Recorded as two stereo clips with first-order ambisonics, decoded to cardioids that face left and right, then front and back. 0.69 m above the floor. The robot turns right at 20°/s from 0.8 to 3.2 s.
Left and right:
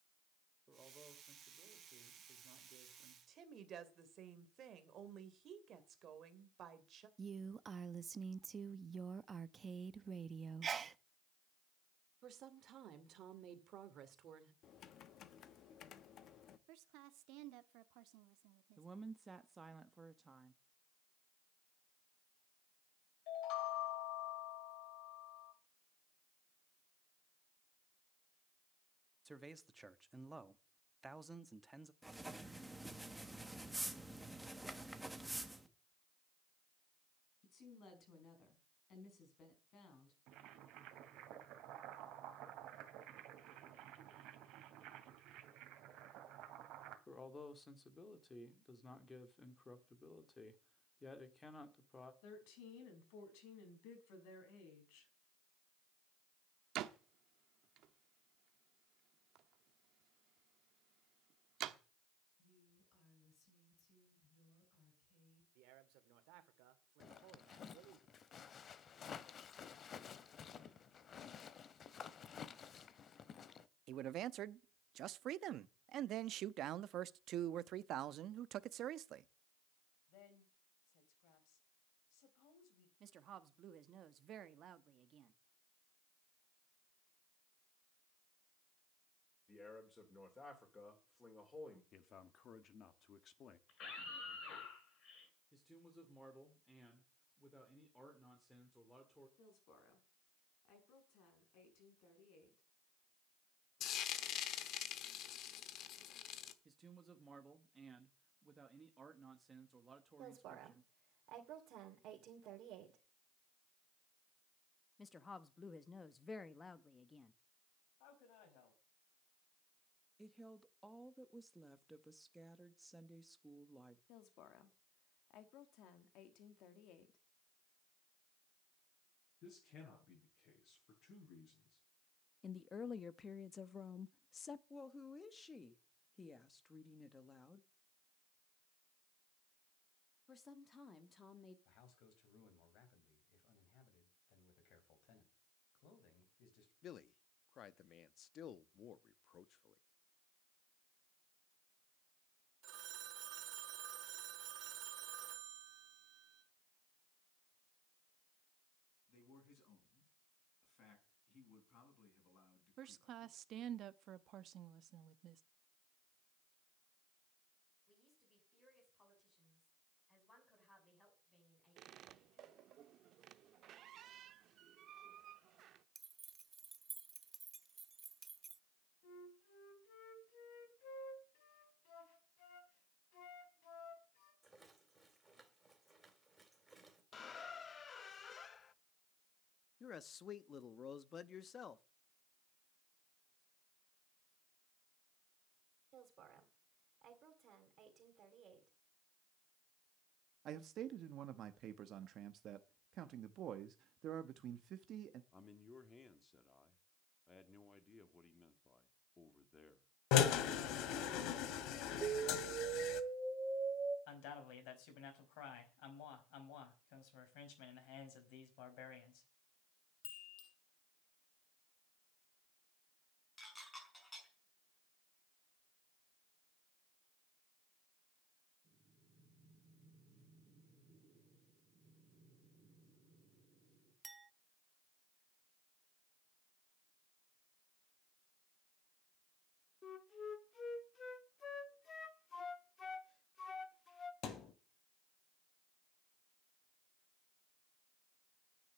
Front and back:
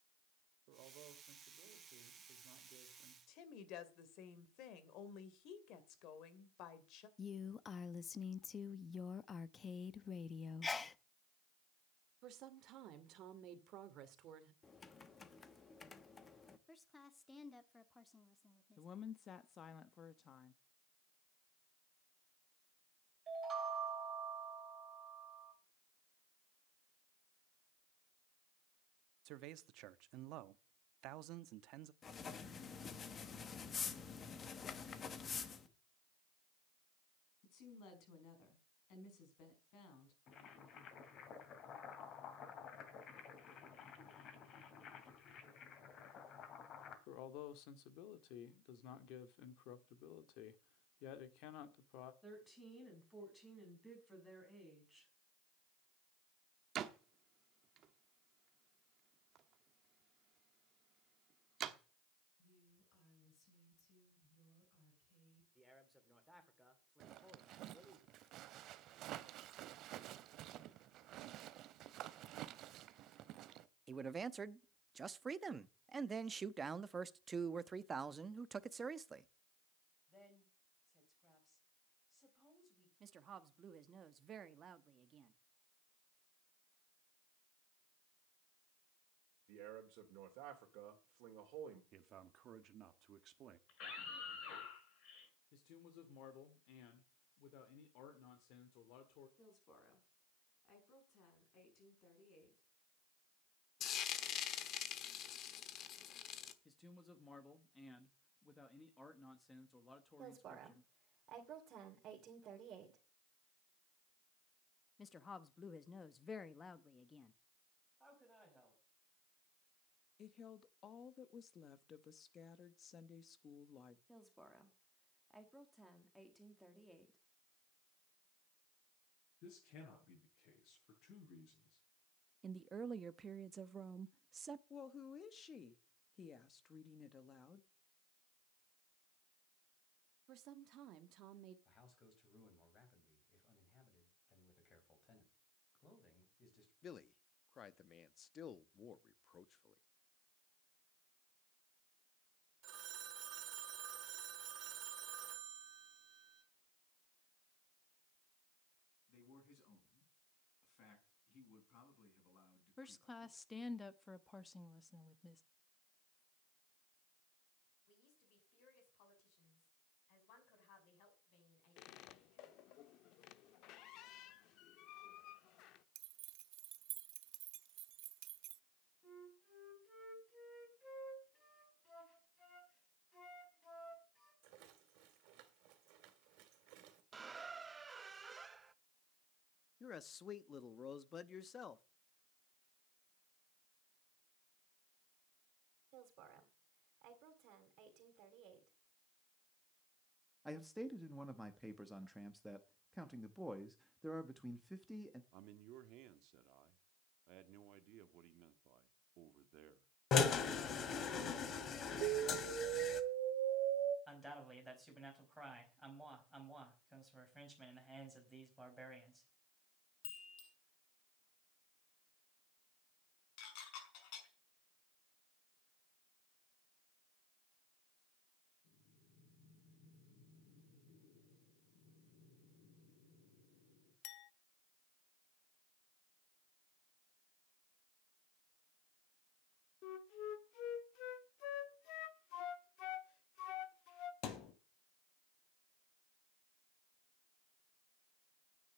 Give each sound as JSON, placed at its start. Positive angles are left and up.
{"t": 0.7, "sound": "a man speaking", "azimuth_deg": -165, "distance_m": 3.0}
{"t": 3.3, "sound": "a woman speaking", "azimuth_deg": -35, "distance_m": 2.5}
{"t": 7.2, "sound": "a woman speaking", "azimuth_deg": -40, "distance_m": 0.5}
{"t": 10.6, "sound": "a sneeze", "azimuth_deg": -55, "distance_m": 0.6}
{"t": 12.2, "sound": "a woman speaking", "azimuth_deg": -140, "distance_m": 2.0}
{"t": 14.6, "sound": "typing on a keyboard", "azimuth_deg": 65, "distance_m": 1.0}
{"t": 16.7, "sound": "a woman speaking", "azimuth_deg": -80, "distance_m": 1.2}
{"t": 18.8, "sound": "a woman speaking", "azimuth_deg": -25, "distance_m": 0.6}
{"t": 23.3, "sound": "a chime", "azimuth_deg": 115, "distance_m": 1.9}
{"t": 29.2, "sound": "a man speaking", "azimuth_deg": -170, "distance_m": 0.7}
{"t": 32.0, "sound": "writing", "azimuth_deg": -10, "distance_m": 1.2}
{"t": 37.4, "sound": "a woman speaking", "azimuth_deg": 35, "distance_m": 5.5}
{"t": 40.3, "sound": "boiling", "azimuth_deg": -50, "distance_m": 2.0}
{"t": 47.1, "sound": "a man speaking", "azimuth_deg": 15, "distance_m": 1.5}
{"t": 52.2, "sound": "a woman speaking", "azimuth_deg": 80, "distance_m": 5.5}
{"t": 56.8, "sound": "a door slam", "azimuth_deg": -130, "distance_m": 1.1}
{"t": 62.4, "sound": "a woman speaking", "azimuth_deg": 40, "distance_m": 9.0}
{"t": 65.5, "sound": "a man speaking", "azimuth_deg": -90, "distance_m": 2.5}
{"t": 67.0, "sound": "a zipper", "azimuth_deg": 145, "distance_m": 0.7}
{"t": 73.9, "sound": "a man speaking", "azimuth_deg": -115, "distance_m": 0.6}
{"t": 80.1, "sound": "a woman speaking", "azimuth_deg": 75, "distance_m": 4.0}
{"t": 83.0, "sound": "a woman speaking", "azimuth_deg": -130, "distance_m": 1.0}
{"t": 89.5, "sound": "a man speaking", "azimuth_deg": 165, "distance_m": 2.5}
{"t": 91.9, "sound": "a man speaking", "azimuth_deg": 140, "distance_m": 1.1}
{"t": 93.7, "sound": "a scream", "azimuth_deg": 40, "distance_m": 8.5}
{"t": 95.5, "sound": "a man speaking", "azimuth_deg": 5, "distance_m": 2.0}
{"t": 99.4, "sound": "a woman speaking", "azimuth_deg": 50, "distance_m": 7.5}
{"t": 103.8, "sound": "frying", "azimuth_deg": 45, "distance_m": 1.2}
{"t": 106.7, "sound": "a man speaking", "azimuth_deg": -55, "distance_m": 1.2}
{"t": 110.2, "sound": "a woman speaking", "azimuth_deg": -125, "distance_m": 3.0}
{"t": 115.0, "sound": "a woman speaking", "azimuth_deg": 40, "distance_m": 0.6}
{"t": 118.0, "sound": "a man speaking", "azimuth_deg": 90, "distance_m": 4.5}
{"t": 120.2, "sound": "a woman speaking", "azimuth_deg": -10, "distance_m": 0.9}
{"t": 124.1, "sound": "a woman speaking", "azimuth_deg": 90, "distance_m": 1.7}
{"t": 129.4, "sound": "a man speaking", "azimuth_deg": 40, "distance_m": 7.5}
{"t": 132.4, "sound": "a woman speaking", "azimuth_deg": 135, "distance_m": 0.7}
{"t": 134.7, "sound": "a woman speaking", "azimuth_deg": 30, "distance_m": 1.1}
{"t": 140.3, "sound": "a woman speaking", "azimuth_deg": 155, "distance_m": 1.5}
{"t": 141.7, "sound": "a man speaking", "azimuth_deg": 60, "distance_m": 4.0}
{"t": 146.8, "sound": "a man speaking", "azimuth_deg": 50, "distance_m": 0.6}
{"t": 152.6, "sound": "a phone ringing", "azimuth_deg": -135, "distance_m": 1.7}
{"t": 159.1, "sound": "a man speaking", "azimuth_deg": 40, "distance_m": 8.0}
{"t": 162.8, "sound": "a woman speaking", "azimuth_deg": -70, "distance_m": 0.8}
{"t": 167.9, "sound": "a woman speaking", "azimuth_deg": 15, "distance_m": 6.5}
{"t": 171.8, "sound": "a squeak", "azimuth_deg": -40, "distance_m": 0.7}
{"t": 175.9, "sound": "keys jangling", "azimuth_deg": -160, "distance_m": 0.5}
{"t": 179.0, "sound": "a flute", "azimuth_deg": 75, "distance_m": 5.0}
{"t": 184.4, "sound": "a rattle", "azimuth_deg": -175, "distance_m": 2.5}
{"t": 187.1, "sound": "a squeak", "azimuth_deg": 125, "distance_m": 0.5}
{"t": 189.8, "sound": "a man speaking", "azimuth_deg": 45, "distance_m": 0.7}
{"t": 195.9, "sound": "a woman speaking", "azimuth_deg": -145, "distance_m": 3.0}
{"t": 200.4, "sound": "a man speaking", "azimuth_deg": -90, "distance_m": 0.8}
{"t": 205.3, "sound": "a man speaking", "azimuth_deg": 160, "distance_m": 1.3}
{"t": 210.1, "sound": "a drill", "azimuth_deg": 60, "distance_m": 1.5}
{"t": 212.0, "sound": "an explosion", "azimuth_deg": -165, "distance_m": 2.0}
{"t": 214.1, "sound": "a man speaking", "azimuth_deg": 90, "distance_m": 4.5}
{"t": 220.0, "sound": "a chime", "azimuth_deg": 35, "distance_m": 7.5}
{"t": 223.4, "sound": "dishes clattering", "azimuth_deg": 10, "distance_m": 5.0}
{"t": 228.6, "sound": "breathing", "azimuth_deg": -20, "distance_m": 6.0}
{"t": 234.0, "sound": "a clink", "azimuth_deg": -10, "distance_m": 0.7}
{"t": 239.8, "sound": "a flute", "azimuth_deg": 25, "distance_m": 1.3}
{"t": 244.2, "sound": "a thud", "azimuth_deg": 40, "distance_m": 2.5}